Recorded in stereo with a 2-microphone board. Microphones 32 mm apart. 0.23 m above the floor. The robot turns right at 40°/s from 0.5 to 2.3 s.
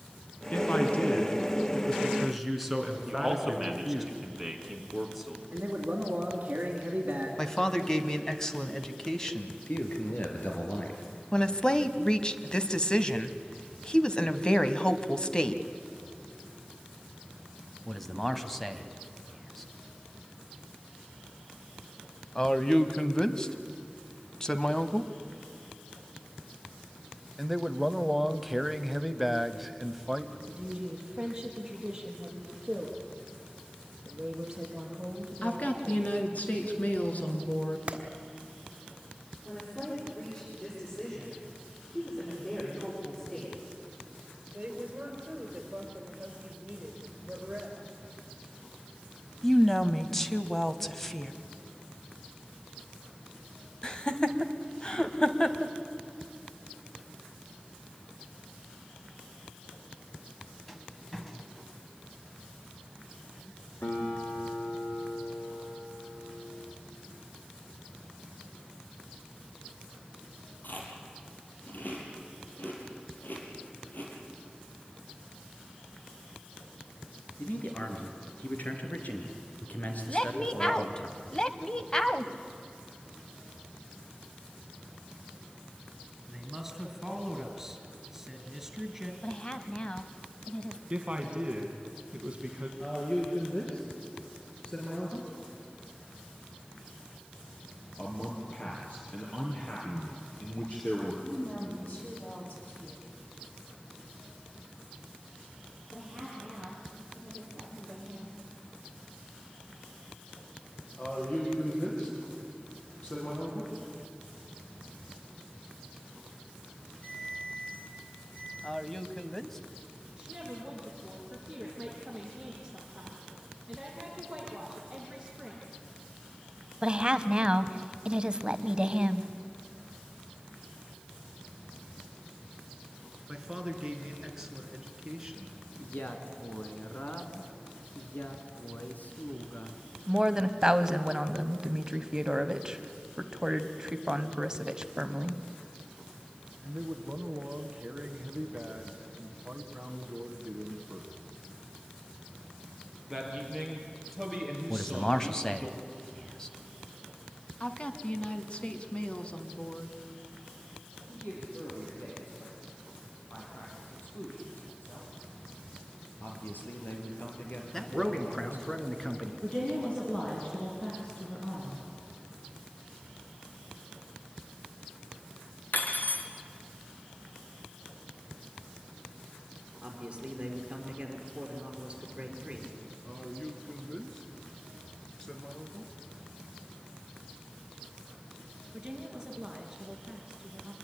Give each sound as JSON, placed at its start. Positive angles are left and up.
{"t": 0.5, "sound": "a man speaking", "azimuth_deg": 110, "distance_m": 3.0}
{"t": 3.1, "sound": "a man speaking", "side_deg": -5, "distance_m": 2.5}
{"t": 5.5, "sound": "a man speaking", "side_deg": -40, "distance_m": 2.5}
{"t": 7.4, "sound": "a man speaking", "side_deg": 20, "distance_m": 1.7}
{"t": 9.7, "sound": "a man speaking", "side_deg": 50, "distance_m": 4.0}
{"t": 11.3, "sound": "a woman speaking", "side_deg": 30, "distance_m": 1.1}
{"t": 17.9, "sound": "a man speaking", "side_deg": 5, "distance_m": 1.6}
{"t": 22.4, "sound": "a man speaking", "side_deg": 20, "distance_m": 1.1}
{"t": 27.4, "sound": "a man speaking", "side_deg": 0, "distance_m": 1.0}
{"t": 30.5, "sound": "a woman speaking", "side_deg": -15, "distance_m": 5.0}
{"t": 35.4, "sound": "a woman speaking", "side_deg": 50, "distance_m": 3.0}
{"t": 37.9, "sound": "a clap", "side_deg": -40, "distance_m": 1.7}
{"t": 39.5, "sound": "a woman speaking", "side_deg": 25, "distance_m": 10.0}
{"t": 44.5, "sound": "a woman speaking", "side_deg": -35, "distance_m": 5.0}
{"t": 49.4, "sound": "a woman speaking", "side_deg": 10, "distance_m": 1.0}
{"t": 53.8, "sound": "laughter", "side_deg": 30, "distance_m": 1.5}
{"t": 60.7, "sound": "a rattle", "side_deg": 5, "distance_m": 1.7}
{"t": 63.8, "sound": "a guitar", "side_deg": 70, "distance_m": 4.0}
{"t": 70.6, "sound": "chewing", "side_deg": 70, "distance_m": 5.0}
{"t": 77.4, "sound": "a man speaking", "side_deg": 50, "distance_m": 3.5}
{"t": 80.1, "sound": "a woman speaking", "side_deg": 25, "distance_m": 1.1}
{"t": 86.3, "sound": "a man speaking", "side_deg": -10, "distance_m": 3.0}
{"t": 89.2, "sound": "a woman speaking", "side_deg": 30, "distance_m": 1.2}
{"t": 90.9, "sound": "a man speaking", "side_deg": -30, "distance_m": 1.8}
{"t": 92.8, "sound": "a man speaking", "side_deg": 30, "distance_m": 4.5}
{"t": 98.0, "sound": "a man speaking", "side_deg": 40, "distance_m": 3.5}
{"t": 101.2, "sound": "a woman speaking", "side_deg": 50, "distance_m": 8.5}
{"t": 105.9, "sound": "a woman speaking", "side_deg": 5, "distance_m": 5.0}
{"t": 111.0, "sound": "a man speaking", "side_deg": 45, "distance_m": 9.0}
{"t": 117.0, "sound": "a ringtone", "side_deg": 60, "distance_m": 9.0}
{"t": 118.6, "sound": "a man speaking", "side_deg": 15, "distance_m": 1.0}
{"t": 120.2, "sound": "a woman speaking", "side_deg": -5, "distance_m": 8.5}
{"t": 126.8, "sound": "a woman speaking", "side_deg": -30, "distance_m": 1.1}
{"t": 133.3, "sound": "a man speaking", "side_deg": -10, "distance_m": 3.0}
{"t": 135.8, "sound": "a man speaking", "side_deg": 60, "distance_m": 2.5}
{"t": 140.1, "sound": "a woman speaking", "side_deg": -20, "distance_m": 1.2}
{"t": 146.6, "sound": "a man speaking", "side_deg": -35, "distance_m": 1.3}
{"t": 153.1, "sound": "a man speaking", "side_deg": 0, "distance_m": 5.0}
{"t": 154.7, "sound": "a man speaking", "side_deg": 20, "distance_m": 1.3}
{"t": 157.6, "sound": "a woman speaking", "side_deg": 35, "distance_m": 1.7}
{"t": 161.1, "sound": "a man speaking", "side_deg": 80, "distance_m": 6.0}
{"t": 166.2, "sound": "a man speaking", "side_deg": 75, "distance_m": 4.5}
{"t": 167.7, "sound": "a man speaking", "side_deg": 20, "distance_m": 2.5}
{"t": 169.4, "sound": "a woman speaking", "side_deg": 35, "distance_m": 3.5}
{"t": 175.7, "sound": "cutlery clinking", "side_deg": 65, "distance_m": 2.0}
{"t": 179.8, "sound": "a man speaking", "side_deg": -30, "distance_m": 5.0}
{"t": 183.0, "sound": "a man speaking", "side_deg": 15, "distance_m": 3.0}
{"t": 188.7, "sound": "a woman speaking", "side_deg": -15, "distance_m": 4.0}